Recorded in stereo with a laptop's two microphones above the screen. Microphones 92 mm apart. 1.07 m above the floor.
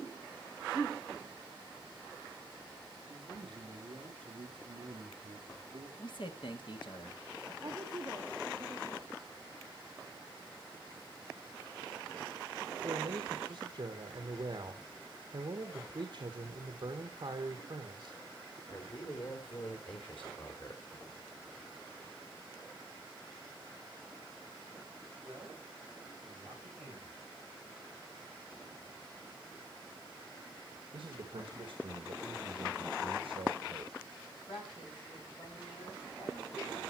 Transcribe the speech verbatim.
We say thank each other. They made pictures of Jonah and the whale, and one of the three children in the burning fiery furnace. I really am feeling anxious about her. This is the principal screen that we can get from the self-tape.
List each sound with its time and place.
3.1 s a man speaking: 60° right (ahead or behind), 3 m
6.0 s a man speaking: 60° left (ahead or behind), 1.4 m
7.6 s a woman speaking: 30° right (ahead or behind), 1.8 m
12.8 s a man speaking: 50° right (ahead or behind), 1.3 m
18.7 s a man speaking: 65° left (ahead or behind), 3 m
25.2 s a man speaking: 15° right (ahead or behind), 7 m
30.9 s a man speaking: 65° right (ahead or behind), 1.2 m
34.5 s a woman speaking: 65° left (ahead or behind), 6.5 m